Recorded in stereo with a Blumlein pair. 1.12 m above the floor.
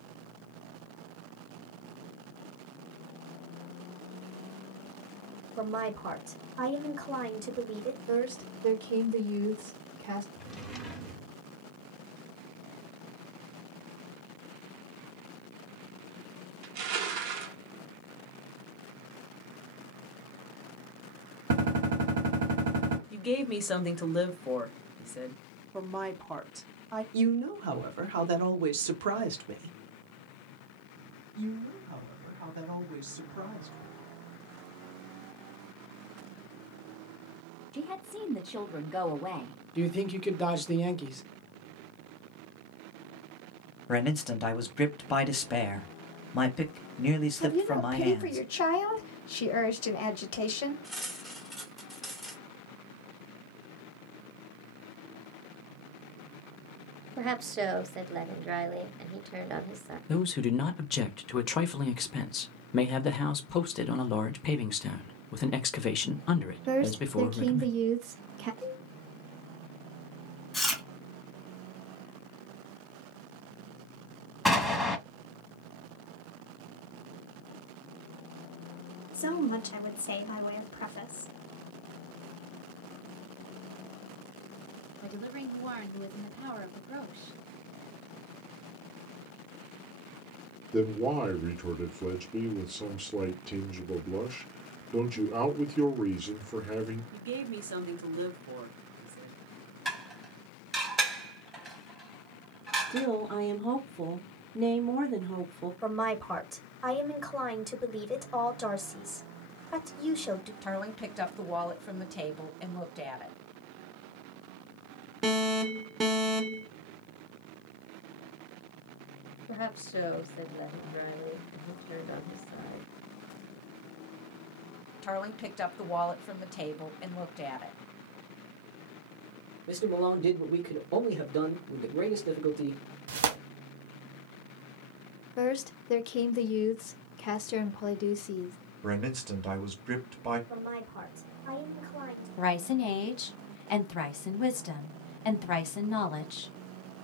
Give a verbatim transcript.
For my part, I am inclined to believe it. First, there came the youths, cast... You gave me something to live for, he said. For my part, I... You know, however, how that always surprised me. You know, however, how that always surprised me. She had seen the children go away. Do you think you could dodge the Yankees? For an instant I was gripped by despair. My pick nearly slipped from my hands. Have you no pity for your child? She urged in agitation. Perhaps so, said Levin dryly, and he turned on his son. Those who do not object to a trifling expense may have the house posted on a large paving stone, with an excavation under it, First, as before there came the youths. Ca so much I would say by way of preface. By delivering Huarn, who is in the power of the Grosh. Then why, retorted Fledgeby with some slight tinge of a blush, don't you out with your reason for having... You gave me something to live for, he said. Still, I am hopeful, nay, more than hopeful. For my part, I am inclined to believe it all Darcy's. But you shall do... Tarling picked up the wallet from the table and looked at it. Perhaps so, said Levin dryly, and he turned on his side. Tarling picked up the wallet from the table and looked at it. Mister Malone did what we could only have done with the greatest difficulty. First, there came the youths, Castor and Polydeuces. For an instant I was gripped by... For my part, I am inclined... Thrice in age, and thrice in wisdom, and thrice in knowledge.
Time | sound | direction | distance
5.6 | a woman speaking | 40° right | 0.9 m
8.1 | a woman speaking | 60° right | 0.9 m
10.3 | a drawer | 5° left | 0.9 m
16.6 | crushing | 45° right | 0.7 m
21.5 | a gunshot | 65° right | 1.1 m
23.1 | a woman speaking | 20° left | 0.8 m
25.7 | a woman speaking | 10° right | 0.6 m
27.1 | a woman speaking | 60° right | 0.7 m
31.4 | a woman speaking | 65° right | 1.1 m
37.7 | a woman speaking | 5° left | 0.6 m
39.8 | a man speaking | 5° left | 0.8 m
43.9 | a man speaking | 25° left | 0.8 m
47.4 | a woman speaking | 50° left | 0.7 m
50.8 | cutlery clinking | straight ahead | 0.8 m
57.2 | a woman speaking | 30° right | 0.8 m
60.1 | a man speaking | 30° left | 0.6 m
66.7 | a woman speaking | 40° right | 0.6 m
68.6 | a cowbell | straight ahead | 1.2 m
70.5 | chewing | 5° left | 1.2 m
74.5 | an explosion | straight ahead | 1.2 m
79.1 | a woman speaking | 70° left | 0.6 m
85.0 | a woman speaking | 60° right | 1.0 m
90.7 | a man speaking | 15° right | 0.8 m
97.1 | a woman speaking | 65° right | 0.6 m
99.8 | dishes clattering | 15° right | 1.0 m
102.8 | a woman speaking | 20° right | 0.8 m
105.8 | a woman speaking | straight ahead | 1.0 m
110.6 | a woman speaking | 5° left | 1.1 m
115.2 | an alarm | 15° right | 0.8 m
119.5 | a woman speaking | 70° left | 0.7 m
125.0 | a woman speaking | 30° left | 0.8 m
129.7 | a man speaking | 60° right | 0.9 m
133.1 | tearing paper | 65° right | 0.5 m
135.4 | a woman speaking | 40° left | 0.5 m
138.8 | a man speaking | 30° right | 0.9 m
140.5 | a woman speaking | 60° right | 0.9 m
142.4 | a woman speaking | 45° left | 0.7 m